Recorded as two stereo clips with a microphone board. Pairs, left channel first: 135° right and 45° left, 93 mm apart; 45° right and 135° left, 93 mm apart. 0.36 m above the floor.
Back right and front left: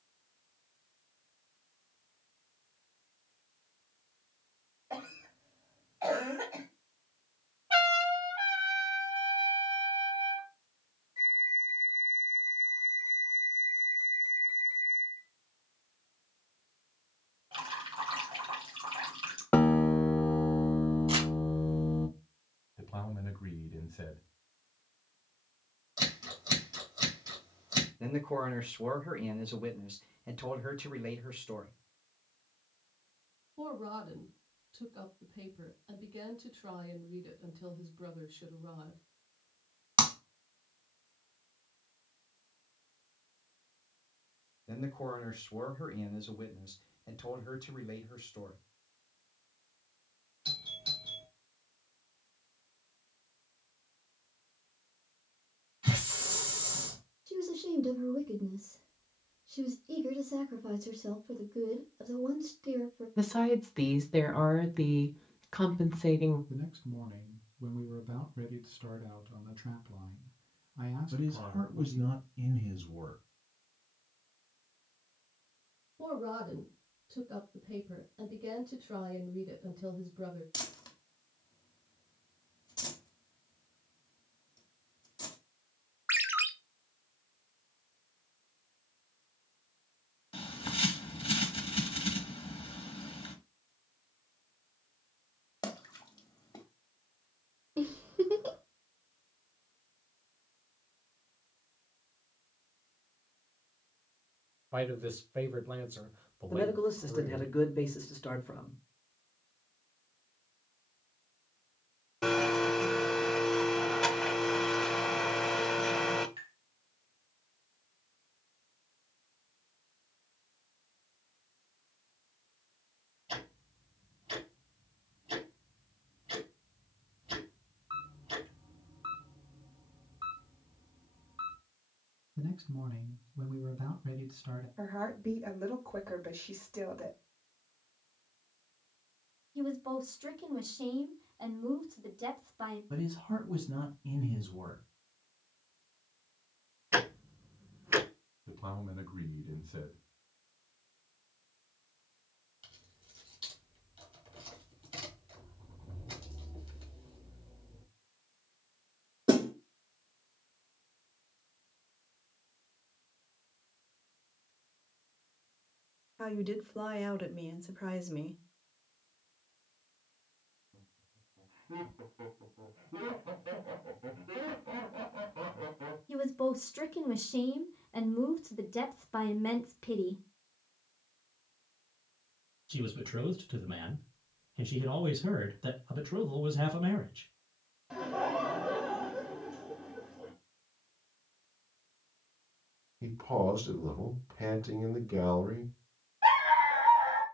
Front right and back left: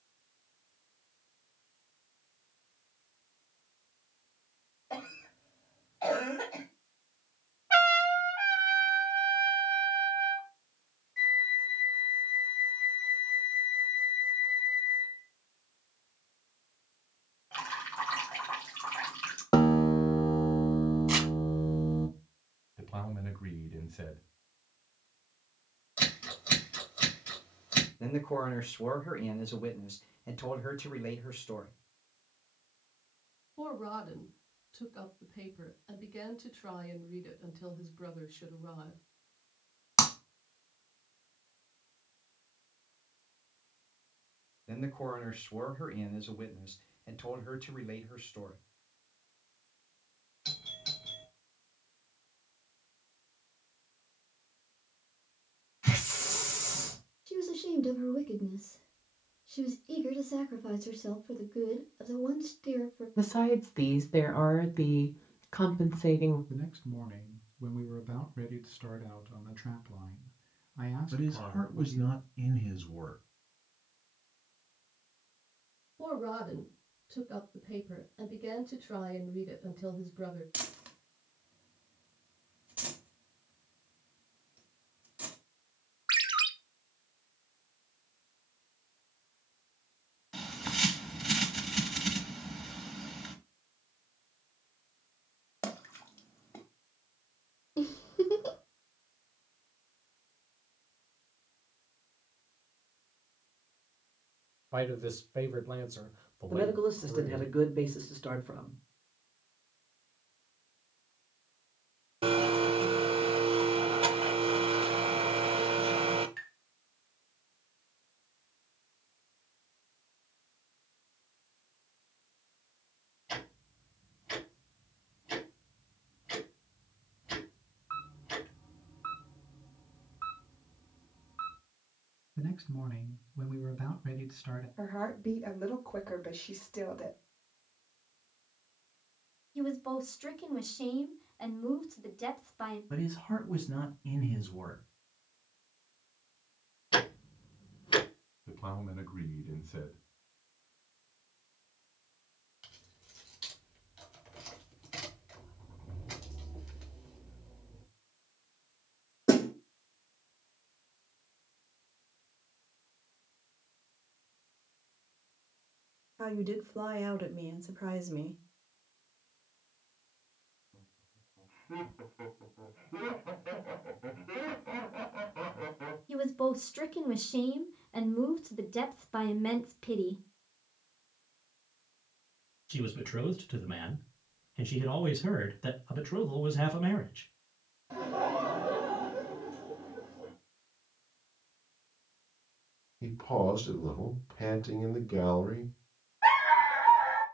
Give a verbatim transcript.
The ploughman agreed and said, Then the coroner swore her in as a witness and told her to relate her story. Poor Rawdon took up the paper and began to try and read it until his brother should arrive. Then the coroner swore her in as a witness and told her to relate her story. She was ashamed of her wickedness. She was eager to sacrifice herself for the good of the once dear for... Besides these, there are the compensating... The next morning, when we were about ready to start out on the trap line, I asked... But his Paul heart was not in his work. Poor Rawdon took up the paper and began to try and read it until his brother... Spite of this favored lancer, the, the medical assistant had a good basis to start from. The next morning, when we were about ready to start... Her heart beat a little quicker, but she stilled it. He was both stricken with shame and moved to the depths by... But his heart was not in his work. The ploughman agreed and said, How you did fly out at me and surprise me. He was both stricken with shame and moved to the depths by immense pity. She was betrothed to the man, and she had always heard that a betrothal was half a marriage. He paused a little, panting in the gallery,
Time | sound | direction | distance
4.9 | a cough | 5° left | 2 m
7.7 | a trumpet | 25° left | 4 m
11.2 | a flute | 50° left | 1.8 m
17.5 | dripping | 25° left | 3.5 m
19.5 | a guitar | 70° right | 0.8 m
21.1 | crumpling | 50° left | 3 m
22.8 | a man speaking | 135° right | 1.7 m
26.0 | scissors | 20° left | 2 m
28.0 | a man speaking | 15° right | 1.0 m
33.6 | a woman speaking | 35° left | 2.5 m
40.0 | breaking glass | 10° left | 1.3 m
44.7 | a man speaking | 115° right | 1.2 m
50.5 | a doorbell | 40° left | 3.5 m
55.8 | a hiss | 20° left | 3.5 m
57.3 | a woman speaking | 35° left | 1.1 m
63.2 | a woman speaking | 50° right | 0.9 m
66.5 | a man speaking | 60° left | 2.5 m
71.1 | a man speaking | 50° left | 3.5 m
76.0 | a woman speaking | 65° left | 2 m
80.5 | crumpling | 155° right | 1.0 m
86.1 | a ringtone | 110° left | 0.6 m
90.3 | a bird | 135° right | 1.2 m
95.6 | a splash | 100° right | 1.3 m
97.8 | a giggle | 10° right | 0.8 m
104.7 | a man speaking | 100° left | 1.1 m
106.5 | a man speaking | 175° right | 1.0 m
112.2 | a blender | 140° left | 0.7 m
116.4 | tapping | 40° left | 2 m
123.3 | ticking | 40° left | 4 m
127.9 | a camera shutter | 20° left | 2 m
132.4 | a man speaking | 40° left | 4.5 m
134.8 | a woman speaking | 10° left | 1.6 m
139.6 | a woman speaking | 40° left | 1.6 m
142.9 | a man speaking | 20° left | 4 m
146.9 | ticking | 20° right | 0.5 m
148.5 | a man speaking | 20° left | 3.5 m
152.6 | keys jangling | 50° left | 2 m
159.3 | a snare drum | 10° left | 1.6 m
166.2 | a woman speaking | 130° left | 1.0 m
170.7 | laughter | 45° left | 4 m
176.1 | a woman speaking | 105° right | 0.9 m
182.7 | a man speaking | 30° left | 3.5 m
187.9 | laughter | 120° left | 0.9 m
193.0 | a man speaking | straight ahead | 2 m
196.2 | a dog barking | 20° left | 2.0 m